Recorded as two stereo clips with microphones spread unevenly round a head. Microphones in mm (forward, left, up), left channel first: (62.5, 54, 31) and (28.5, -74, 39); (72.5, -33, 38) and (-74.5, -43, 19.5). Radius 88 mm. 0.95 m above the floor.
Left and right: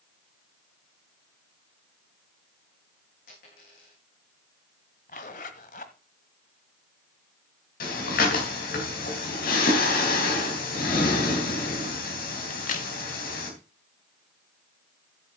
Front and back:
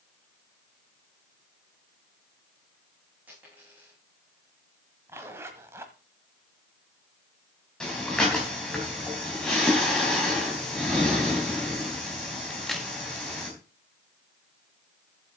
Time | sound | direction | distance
3.3 | a dropped coin | 105° left | 8 m
5.1 | a zipper | 105° left | 1.1 m
7.8 | breathing | 90° left | 3.5 m
12.5 | a crack | 95° left | 1.2 m